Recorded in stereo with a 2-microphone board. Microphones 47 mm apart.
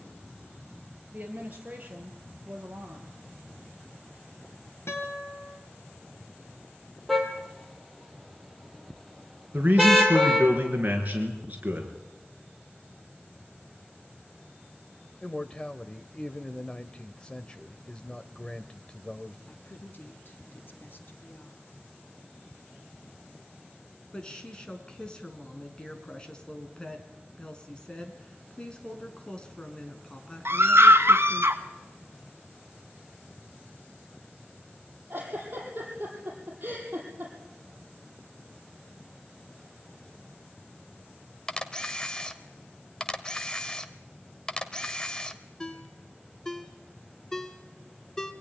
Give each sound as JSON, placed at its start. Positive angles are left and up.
{"t": 1.1, "sound": "a woman speaking", "side_deg": -35, "distance_m": 5.0}
{"t": 4.9, "sound": "a guitar", "side_deg": 65, "distance_m": 3.0}
{"t": 7.1, "sound": "a car horn", "side_deg": 0, "distance_m": 4.0}
{"t": 9.5, "sound": "a man speaking", "side_deg": -40, "distance_m": 5.0}
{"t": 15.2, "sound": "a man speaking", "side_deg": 20, "distance_m": 1.1}
{"t": 19.5, "sound": "a woman speaking", "side_deg": 50, "distance_m": 3.0}
{"t": 24.1, "sound": "a woman speaking", "side_deg": 15, "distance_m": 3.5}
{"t": 30.4, "sound": "a scream", "side_deg": -60, "distance_m": 2.5}
{"t": 35.1, "sound": "a giggle", "side_deg": -45, "distance_m": 9.0}
{"t": 41.5, "sound": "a camera shutter", "side_deg": 20, "distance_m": 1.4}
{"t": 45.6, "sound": "a ringtone", "side_deg": 15, "distance_m": 1.9}